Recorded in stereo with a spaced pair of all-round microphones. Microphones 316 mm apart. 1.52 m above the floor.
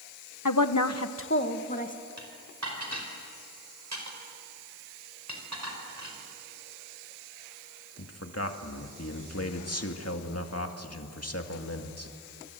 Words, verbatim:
I would not have told what I... And forgotten that the inflated suit held enough oxygen for several minutes.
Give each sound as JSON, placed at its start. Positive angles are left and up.
{"t": 0.5, "sound": "a woman speaking", "side_deg": 80, "distance_m": 1.0}
{"t": 2.2, "sound": "dishes clattering", "side_deg": -60, "distance_m": 4.5}
{"t": 8.0, "sound": "a man speaking", "side_deg": 50, "distance_m": 2.0}